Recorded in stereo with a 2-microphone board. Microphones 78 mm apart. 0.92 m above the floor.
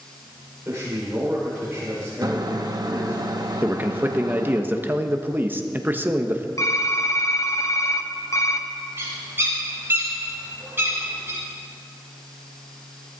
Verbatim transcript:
There should be no repetition of scary things. There were conflicting ideas of telling the police and pursuing the...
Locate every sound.
0.7 s a man speaking: 25° right (ahead or behind), 4 m
2.2 s a microwave: 60° right (ahead or behind), 1.2 m
3.6 s a man speaking: 25° right (ahead or behind), 1.1 m
6.6 s typing on a keyboard: 40° left (ahead or behind), 1.0 m
9.0 s a bird: 25° right (ahead or behind), 4.5 m